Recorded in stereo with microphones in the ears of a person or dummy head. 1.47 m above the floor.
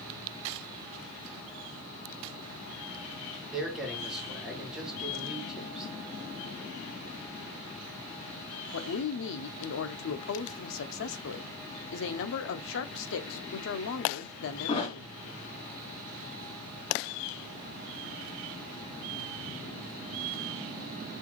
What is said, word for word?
They're getting the swag and just giving you tips. What we need in order to oppose them successfully is a number of sharp sticks which are longer than their own.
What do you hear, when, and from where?
3.5 s a man speaking: centre (ahead or behind), 2.5 m
8.7 s a woman speaking: 70° left (ahead or behind), 0.7 m
14.7 s a thud: 30° left (ahead or behind), 3 m